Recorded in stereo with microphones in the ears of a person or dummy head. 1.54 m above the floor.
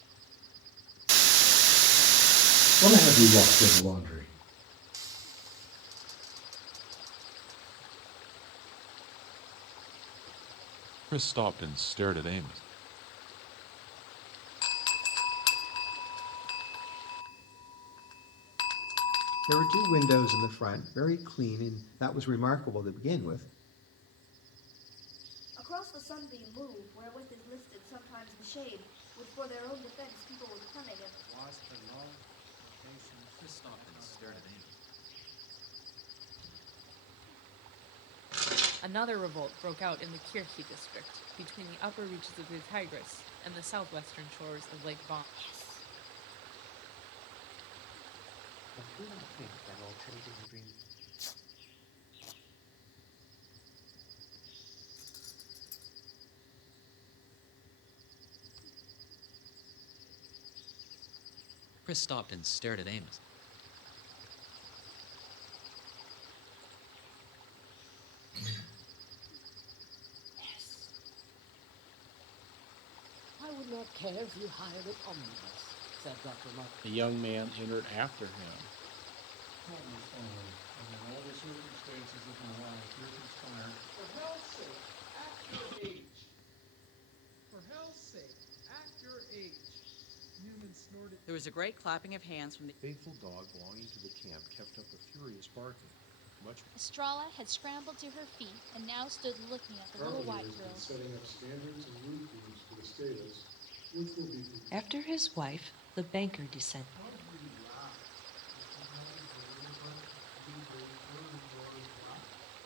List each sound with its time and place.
1.1 s a hiss: 65° right (ahead or behind), 0.5 m
2.8 s a man speaking: 20° right (ahead or behind), 3.5 m
4.9 s frying: 20° right (ahead or behind), 1.8 m
11.1 s a man speaking: 30° right (ahead or behind), 0.5 m
14.6 s a doorbell: 20° left (ahead or behind), 0.9 m
19.5 s a man speaking: 85° left, 1.1 m
25.6 s a woman speaking: 10° left (ahead or behind), 4.5 m
31.2 s a man speaking: 75° right (ahead or behind), 2 m
33.4 s a man speaking: 80° left, 2.0 m
36.4 s crumpling: 80° right, 5 m
38.8 s a woman speaking: 40° right (ahead or behind), 0.5 m
45.3 s whispering: 85° right, 5.5 m
48.8 s a man speaking: 5° right (ahead or behind), 3.5 m
50.8 s tearing paper: 20° left (ahead or behind), 1.3 m
55.0 s keys jangling: 20° left (ahead or behind), 3 m
61.9 s a man speaking: 55° left (ahead or behind), 0.6 m
68.3 s a guitar: 65° right (ahead or behind), 7.5 m
70.4 s whispering: 25° right (ahead or behind), 5 m
73.4 s a man speaking: 25° right (ahead or behind), 1.0 m
76.8 s a man speaking: 45° right (ahead or behind), 0.7 m
79.7 s a man speaking: 45° right (ahead or behind), 7 m
84.0 s a woman speaking: 35° right (ahead or behind), 5.5 m
85.5 s a cough: 75° right (ahead or behind), 1.7 m
87.5 s a woman speaking: 70° right (ahead or behind), 1.3 m
91.3 s a woman speaking: 55° left (ahead or behind), 0.6 m
92.8 s a man speaking: 35° right (ahead or behind), 1.2 m
96.8 s a woman speaking: 30° right (ahead or behind), 0.5 m
99.9 s a man speaking: 65° right (ahead or behind), 4 m
104.7 s a woman speaking: 5° right (ahead or behind), 1.1 m
107.0 s a man speaking: 85° right, 9.5 m